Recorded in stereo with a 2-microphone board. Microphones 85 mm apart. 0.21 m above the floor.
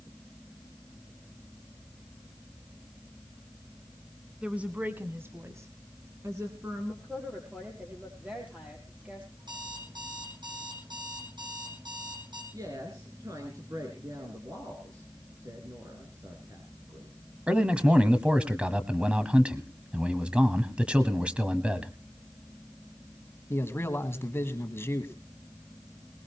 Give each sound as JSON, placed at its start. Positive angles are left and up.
{"t": 4.4, "sound": "a woman speaking", "side_deg": -10, "distance_m": 1.9}
{"t": 7.0, "sound": "a woman speaking", "side_deg": -15, "distance_m": 5.5}
{"t": 9.4, "sound": "an alarm clock", "side_deg": -65, "distance_m": 6.5}
{"t": 12.5, "sound": "a woman speaking", "side_deg": -45, "distance_m": 3.0}
{"t": 17.5, "sound": "a man speaking", "side_deg": -15, "distance_m": 1.1}
{"t": 23.5, "sound": "a man speaking", "side_deg": 30, "distance_m": 1.4}